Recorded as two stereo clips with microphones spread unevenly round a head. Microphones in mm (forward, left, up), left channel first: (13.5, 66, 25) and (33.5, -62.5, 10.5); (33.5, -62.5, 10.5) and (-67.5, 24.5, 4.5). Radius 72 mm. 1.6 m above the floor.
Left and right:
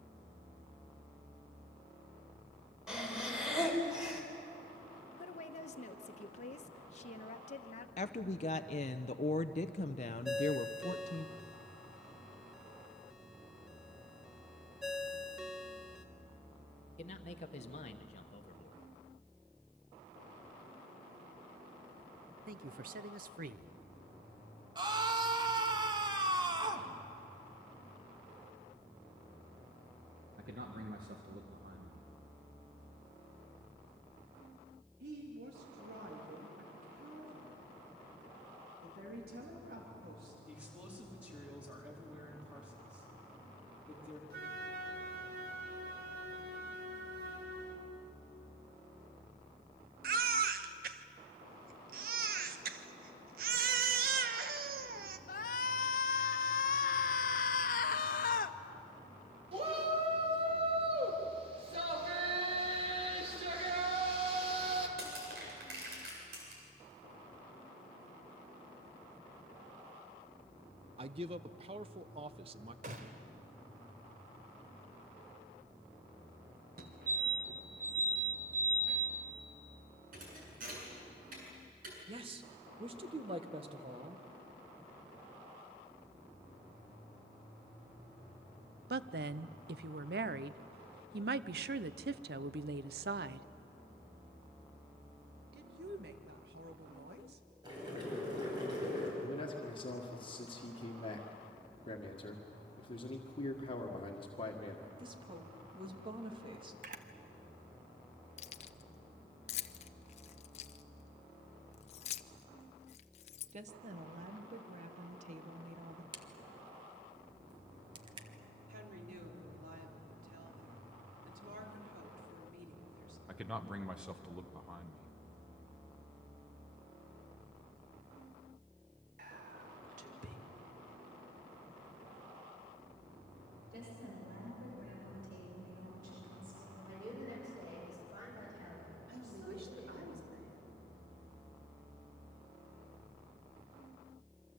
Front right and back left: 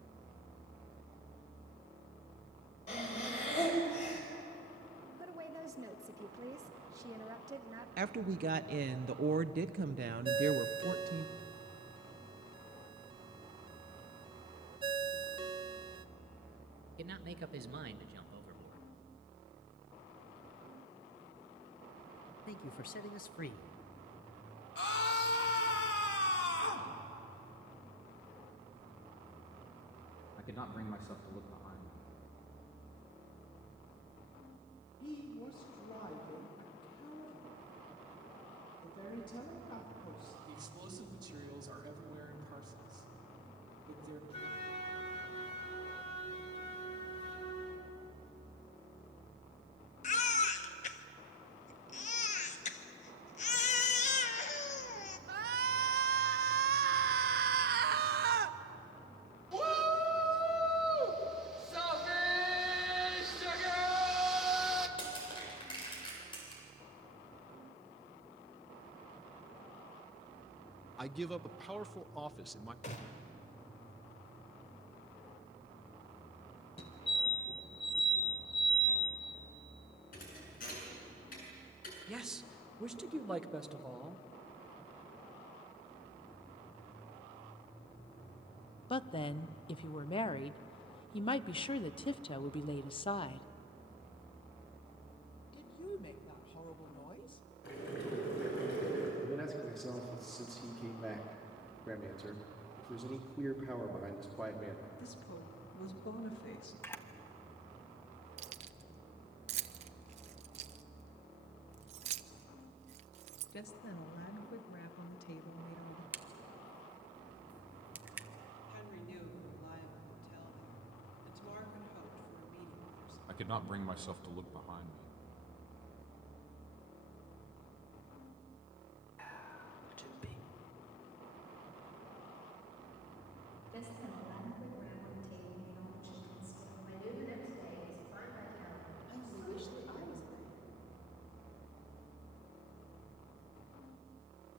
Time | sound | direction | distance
2.9 | breathing | 5° left | 4 m
5.2 | a woman speaking | 70° left | 1.3 m
8.0 | a woman speaking | 130° left | 0.7 m
10.2 | a ringtone | 175° right | 0.9 m
17.0 | a man speaking | 145° left | 1.3 m
22.5 | a man speaking | 60° right | 0.8 m
24.8 | a scream | 25° right | 2.5 m
30.4 | a man speaking | 110° right | 1.7 m
35.0 | a woman speaking | 95° right | 3 m
40.5 | a man speaking | 165° right | 4.5 m
44.3 | a flute | 85° right | 4 m
50.0 | a baby crying | 70° right | 1.2 m
55.3 | a shout | 135° left | 1.1 m
59.5 | a shout | 135° right | 3.5 m
65.0 | crushing | 95° right | 8 m
71.0 | a man speaking | 130° right | 0.6 m
72.8 | a gunshot | 60° right | 2.5 m
76.8 | a fire alarm | 90° right | 3 m
80.1 | a thud | 60° right | 8 m
82.1 | a man speaking | 135° right | 1.6 m
88.9 | a woman speaking | 95° right | 0.7 m
95.5 | a woman speaking | 95° right | 1.5 m
97.6 | boiling | 25° right | 9.5 m
99.2 | a man speaking | 45° left | 1.8 m
105.0 | a woman speaking | 30° right | 2.5 m
106.8 | a camera shutter | 110° right | 1.2 m
108.4 | keys jangling | 105° left | 0.6 m
113.5 | a woman speaking | 45° right | 1.4 m
116.1 | a crack | 145° right | 0.9 m
118.7 | a woman speaking | 60° right | 3 m
123.3 | a man speaking | 165° right | 1.2 m
129.2 | whispering | 120° right | 2 m
133.7 | a woman speaking | 115° right | 7.5 m
136.9 | a woman speaking | 15° right | 6 m
139.1 | a woman speaking | 90° right | 5 m